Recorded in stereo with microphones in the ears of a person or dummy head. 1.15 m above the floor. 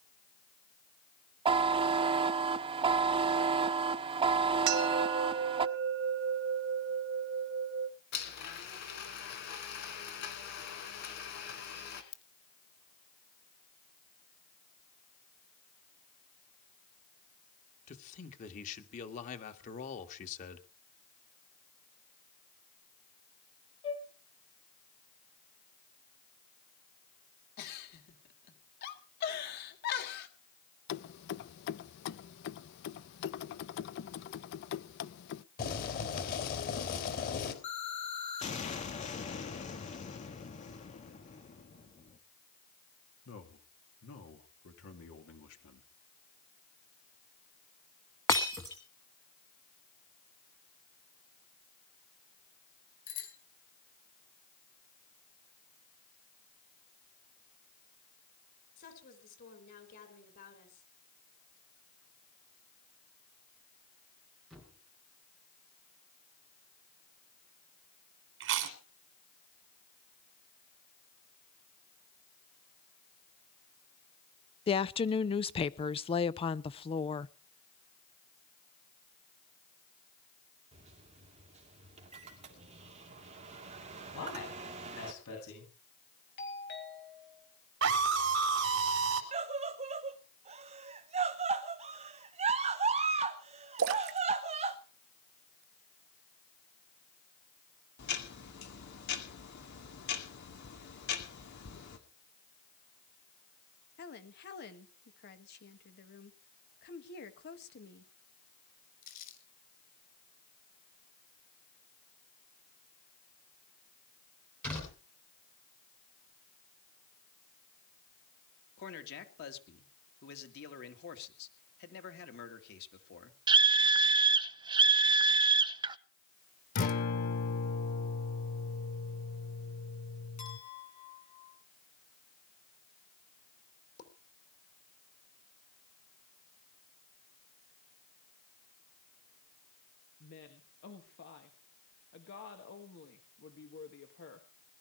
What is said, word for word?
To think that he should be alive after all, she said. No, no, returned the old Englishman. Such was the storm now gathering about us. The afternoon newspapers lay upon the floor. Why? Asked Betsy. Helen, Helen, he cried as she entered the room. Come here, close to me. Coroner Jack Busby, who is a dealer in horses, had never had a murder case before. Men, oh five. A god only would be worthy of her.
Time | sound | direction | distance
1.4 | a buzzer | 30° right (ahead or behind) | 0.6 m
4.7 | a bell | 60° right (ahead or behind) | 1.5 m
8.1 | a blender | 55° left (ahead or behind) | 3 m
12.1 | a ringtone | 90° left | 2.5 m
17.9 | a man speaking | 45° left (ahead or behind) | 1.8 m
23.8 | a flute | 30° left (ahead or behind) | 2.0 m
27.6 | a giggle | 55° left (ahead or behind) | 2 m
30.9 | keys jangling | 60° left (ahead or behind) | 0.6 m
35.6 | boiling | 50° left (ahead or behind) | 3.5 m
37.6 | an explosion | 40° left (ahead or behind) | 1.5 m
43.2 | a man speaking | 75° left (ahead or behind) | 3 m
48.3 | breaking glass | 10° left (ahead or behind) | 1.1 m
53.1 | a bicycle bell | 70° left (ahead or behind) | 10 m
58.8 | a woman speaking | 55° left (ahead or behind) | 5.5 m
64.5 | a thud | 5° left (ahead or behind) | 5.5 m
68.4 | chewing | 60° right (ahead or behind) | 2 m
74.7 | a woman speaking | 25° left (ahead or behind) | 0.6 m
80.7 | a microwave | 35° right (ahead or behind) | 2.5 m
84.1 | a man speaking | 85° left | 8.5 m
86.4 | a doorbell | 50° left (ahead or behind) | 3 m
87.8 | a scream | 65° right (ahead or behind) | 3.5 m
89.3 | a scream | 30° right (ahead or behind) | 0.7 m
93.8 | a splash | 55° right (ahead or behind) | 1.0 m
98.0 | ticking | 60° left (ahead or behind) | 2.5 m
104.0 | a woman speaking | 55° left (ahead or behind) | 2.0 m
109.0 | crumpling | 55° left (ahead or behind) | 7 m
114.6 | a door slam | 10° left (ahead or behind) | 9 m
118.8 | a man speaking | 55° left (ahead or behind) | 2.5 m
123.5 | a scream | 20° right (ahead or behind) | 0.6 m
126.8 | a guitar | 45° left (ahead or behind) | 1.7 m
130.4 | a clink | 45° left (ahead or behind) | 9 m
134.0 | a pop | 60° left (ahead or behind) | 3 m
140.2 | a woman speaking | 60° left (ahead or behind) | 1.9 m